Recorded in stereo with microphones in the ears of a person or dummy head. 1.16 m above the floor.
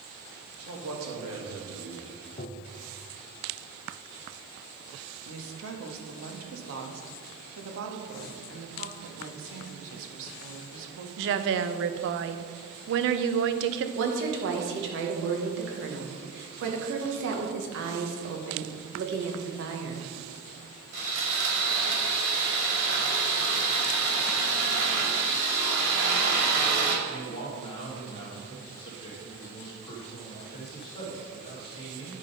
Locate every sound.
0.6 s a man speaking: 70° right (ahead or behind), 1.9 m
2.4 s tapping: 40° left (ahead or behind), 0.6 m
5.2 s a woman speaking: 75° right (ahead or behind), 1.4 m
11.2 s a woman speaking: 55° right (ahead or behind), 0.7 m
13.9 s a woman speaking: 60° right (ahead or behind), 1.2 m
20.9 s sawing: 70° right (ahead or behind), 2.5 m
27.1 s a man speaking: 30° left (ahead or behind), 2.5 m